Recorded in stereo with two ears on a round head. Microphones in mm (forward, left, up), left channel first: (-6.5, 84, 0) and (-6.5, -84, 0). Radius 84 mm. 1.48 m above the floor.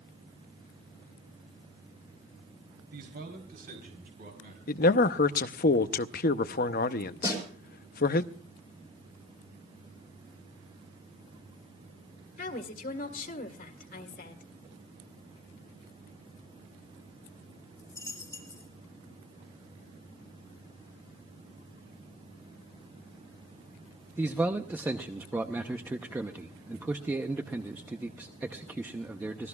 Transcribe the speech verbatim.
These violent dissensions brought matters. It never hurts a fool to appear before an audience, for his... How is it you are not sure of that? I said. These violent dissensions brought matters to extremity and pushed the Independents to the ex execution of their design.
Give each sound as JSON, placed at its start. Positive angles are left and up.
{"t": 2.9, "sound": "a man speaking", "side_deg": -55, "distance_m": 3.5}
{"t": 4.7, "sound": "a man speaking", "side_deg": 50, "distance_m": 0.7}
{"t": 7.2, "sound": "a snare drum", "side_deg": -20, "distance_m": 5.0}
{"t": 12.4, "sound": "a woman speaking", "side_deg": 45, "distance_m": 1.7}
{"t": 17.8, "sound": "a dropped coin", "side_deg": 20, "distance_m": 2.5}
{"t": 24.2, "sound": "a man speaking", "side_deg": -10, "distance_m": 0.7}